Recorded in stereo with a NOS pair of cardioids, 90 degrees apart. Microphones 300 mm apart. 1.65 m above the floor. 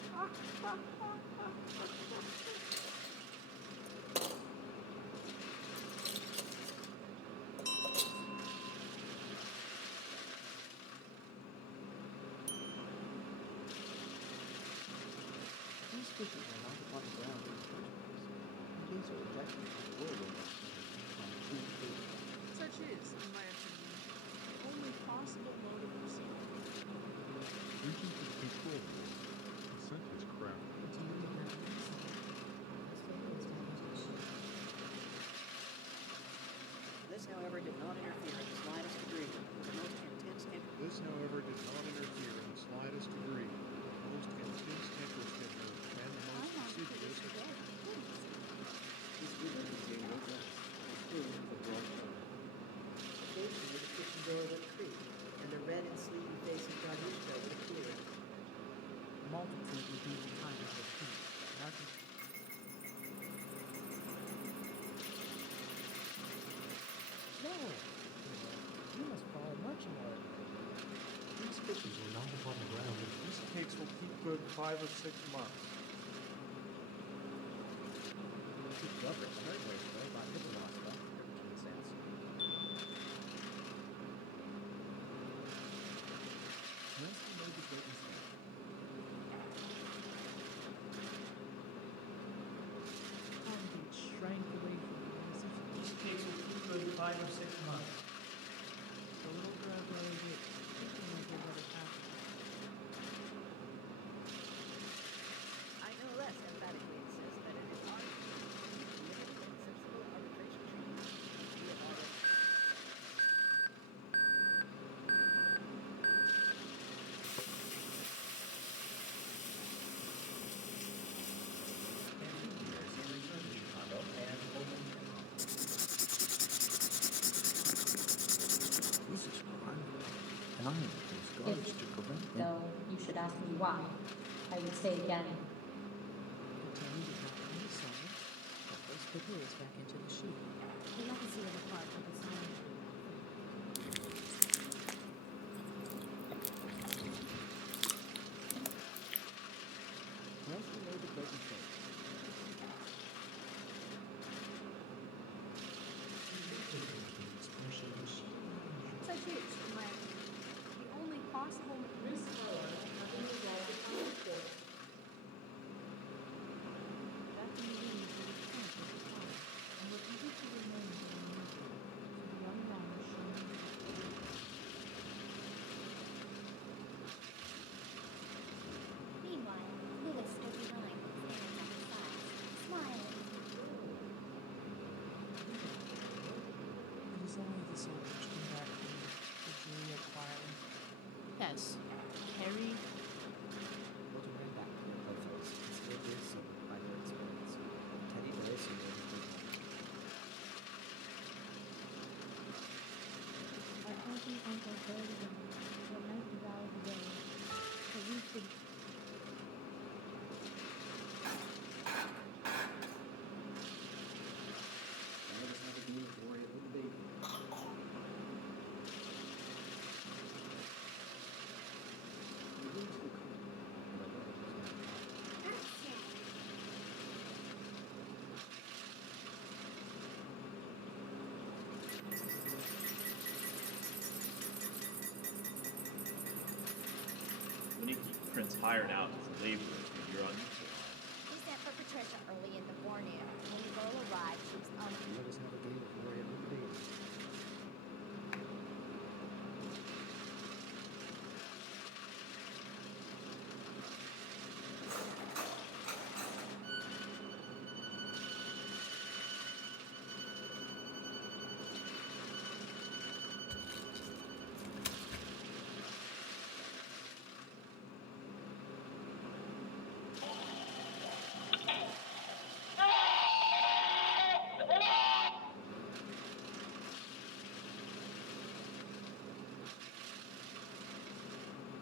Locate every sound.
0.1 s laughter: 15° right, 1.1 m; by 2.6 s 35° left, 3.5 m
2.7 s a dropped coin: 20° right, 4 m
7.7 s a bell: 10° left, 5.5 m
12.5 s a bell: 35° right, 3 m
15.8 s a man speaking: 15° left, 2.5 m
22.5 s a woman speaking: 40° right, 1.0 m
27.8 s a man speaking: 55° left, 1.0 m
30.8 s a woman speaking: 55° right, 5.5 m
37.1 s a man speaking: straight ahead, 4 m
40.8 s a man speaking: 30° right, 1.2 m
46.3 s a woman speaking: 60° right, 1.0 m
49.2 s a man speaking: 40° left, 3 m
53.2 s a man speaking: 40° right, 4 m
59.2 s a man speaking: 10° left, 1.6 m
62.0 s cutlery clinking: 10° right, 5.5 m
67.4 s a man speaking: 15° left, 1.2 m
71.3 s a man speaking: 15° right, 5 m
73.2 s a man speaking: 10° right, 3 m
78.8 s a man speaking: 45° left, 1.4 m
82.4 s a chime: 40° left, 1.7 m
87.0 s a man speaking: 55° right, 1.2 m
93.4 s a woman speaking: 45° left, 1.0 m
95.8 s a man speaking: 55° right, 9.5 m
99.2 s a woman speaking: 60° left, 1.7 m
105.8 s a man speaking: 45° right, 0.9 m
112.2 s an alarm: 25° right, 0.7 m
117.2 s frying: 25° left, 0.7 m
122.2 s a man speaking: 5° right, 10 m
125.4 s writing: 45° left, 0.7 m
129.1 s a man speaking: 5° left, 1.5 m
131.4 s a woman speaking: 10° left, 4.5 m
136.6 s a woman speaking: 30° left, 1.6 m
140.9 s a woman speaking: 5° left, 2.5 m
143.8 s crushing: straight ahead, 0.7 m
150.4 s a man speaking: straight ahead, 0.8 m
156.3 s a woman speaking: 60° right, 7.5 m
159.0 s a woman speaking: 5° left, 5 m
162.0 s a woman speaking: 35° right, 5.5 m
163.9 s a whoosh: 15° right, 1.5 m
167.3 s a woman speaking: 70° right, 1.6 m
173.8 s a crack: 20° left, 4.5 m
179.2 s a woman speaking: 20° right, 5 m
183.5 s a man speaking: 50° right, 7 m
187.1 s a woman speaking: straight ahead, 1.6 m
191.4 s a woman speaking: 60° left, 0.5 m
194.1 s a man speaking: 65° right, 1.8 m
199.5 s a finger snap: 20° left, 3 m
203.8 s a woman speaking: straight ahead, 2 m
207.5 s a piano: 55° right, 4 m
211.2 s breaking glass: 65° right, 4 m
215.3 s a man speaking: 60° right, 3 m
217.2 s a cough: 20° left, 1.0 m
222.6 s a man speaking: straight ahead, 3.5 m
225.4 s a child speaking: 25° right, 4 m
231.9 s cutlery clinking: 65° right, 3.5 m
237.8 s a man speaking: 35° right, 3 m
241.3 s a woman speaking: 65° right, 0.9 m
245.1 s a man speaking: 30° right, 1.5 m
248.3 s a clap: 40° left, 1.2 m
254.8 s cutlery clinking: 60° right, 10 m
256.6 s a violin: 45° right, 1.9 m
263.5 s sawing: 35° left, 3.5 m
270.2 s a baby crying: 50° left, 2.5 m